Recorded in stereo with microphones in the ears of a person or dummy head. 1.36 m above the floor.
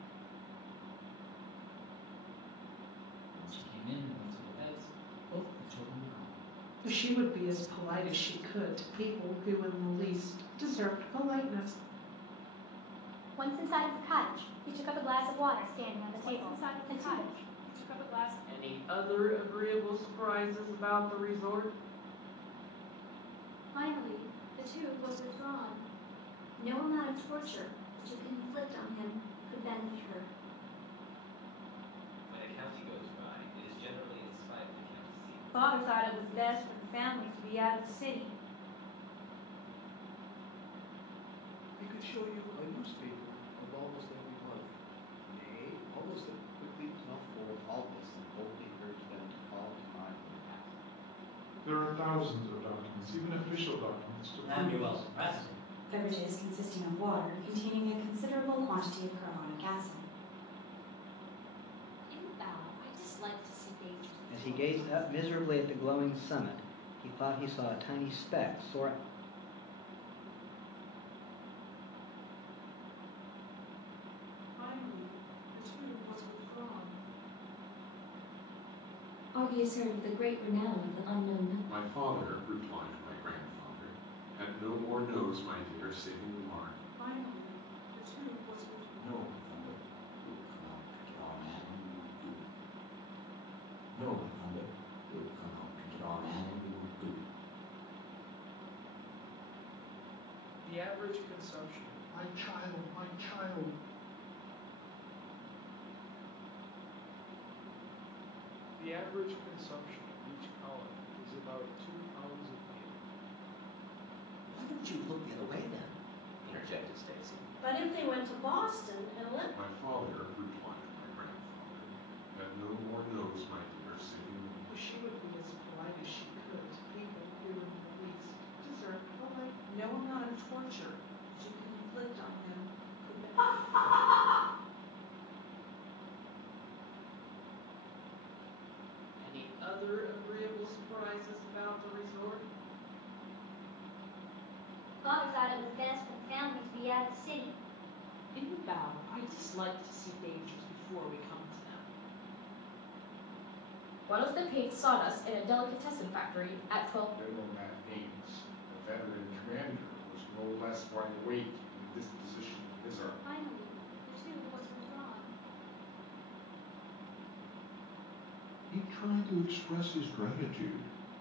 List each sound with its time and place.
3.3 s a man speaking: 40° right (ahead or behind), 1.4 m
6.8 s a woman speaking: 45° right (ahead or behind), 0.7 m
13.4 s a woman speaking: 20° right (ahead or behind), 0.6 m
16.2 s a woman speaking: 65° left (ahead or behind), 0.8 m
18.5 s a woman speaking: 5° left (ahead or behind), 1.1 m
23.7 s a woman speaking: 60° right (ahead or behind), 0.8 m
26.6 s a woman speaking: 70° left (ahead or behind), 0.9 m
32.3 s a man speaking: 30° right (ahead or behind), 0.8 m
35.5 s a woman speaking: 40° left (ahead or behind), 0.8 m
41.8 s a man speaking: 55° left (ahead or behind), 0.7 m
46.4 s a man speaking: 40° left (ahead or behind), 0.6 m
51.6 s a man speaking: 40° right (ahead or behind), 1.0 m
54.4 s a man speaking: 40° right (ahead or behind), 0.9 m
55.9 s a woman speaking: 35° right (ahead or behind), 1.0 m
62.1 s a woman speaking: 20° right (ahead or behind), 1.0 m
64.3 s a man speaking: 40° left (ahead or behind), 0.6 m
74.6 s a woman speaking: 85° right, 1.1 m
79.3 s a woman speaking: 50° left (ahead or behind), 0.8 m
81.7 s a man speaking: 10° right (ahead or behind), 0.8 m
87.0 s a woman speaking: 60° right (ahead or behind), 0.9 m
89.0 s a man speaking: 30° left (ahead or behind), 0.9 m
93.9 s a man speaking: 20° right (ahead or behind), 1.0 m
100.7 s a man speaking: centre (ahead or behind), 0.8 m
102.1 s a man speaking: 15° left (ahead or behind), 0.8 m
108.8 s a man speaking: centre (ahead or behind), 0.6 m
114.5 s a man speaking: 15° right (ahead or behind), 0.8 m
117.6 s a woman speaking: 30° left (ahead or behind), 1.0 m
119.5 s a man speaking: 60° right (ahead or behind), 0.9 m
124.7 s a woman speaking: 70° left (ahead or behind), 0.9 m
129.7 s a woman speaking: 10° left (ahead or behind), 0.9 m
133.4 s laughter: 50° left (ahead or behind), 0.8 m
139.2 s a woman speaking: 30° right (ahead or behind), 0.7 m
145.0 s a woman speaking: 55° right (ahead or behind), 1.5 m
148.3 s a woman speaking: 15° left (ahead or behind), 0.6 m
154.1 s a woman speaking: 75° left (ahead or behind), 1.0 m
157.2 s a man speaking: 45° left (ahead or behind), 0.8 m
163.2 s a woman speaking: 10° left (ahead or behind), 0.9 m
168.7 s a man speaking: 50° left (ahead or behind), 1.5 m